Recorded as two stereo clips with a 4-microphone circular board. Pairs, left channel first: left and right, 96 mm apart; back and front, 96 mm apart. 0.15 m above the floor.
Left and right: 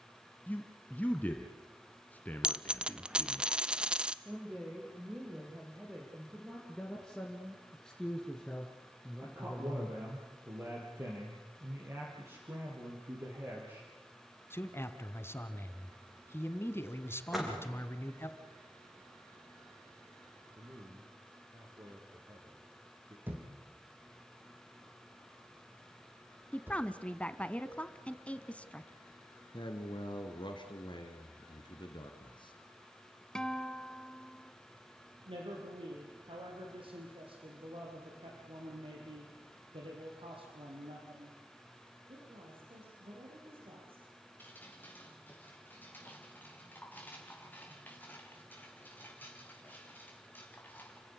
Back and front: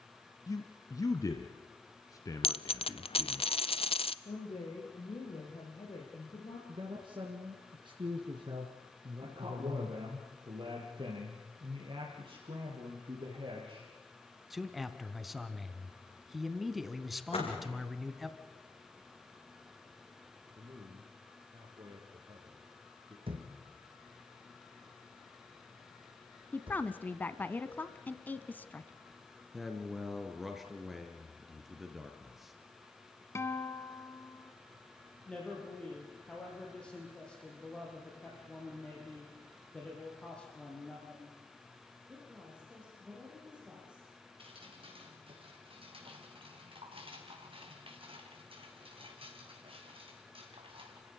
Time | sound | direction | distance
0.5 | a man speaking | 155° left | 1.4 m
2.4 | a dropped coin | 170° right | 0.5 m
4.2 | a woman speaking | 170° right | 4.5 m
6.7 | a man speaking | 10° left | 2.5 m
9.2 | a man speaking | 30° right | 4.5 m
14.5 | a man speaking | 85° left | 1.4 m
17.3 | a splash | 175° right | 8 m
20.6 | a man speaking | 40° right | 5.5 m
23.3 | a thud | 20° right | 3.5 m
26.5 | a woman speaking | 140° left | 1.0 m
29.5 | a man speaking | 85° left | 2 m
33.4 | a guitar | 160° left | 1.0 m
35.3 | a man speaking | 100° right | 5.5 m
42.1 | a woman speaking | 80° right | 8.5 m
44.4 | dripping | 20° left | 3 m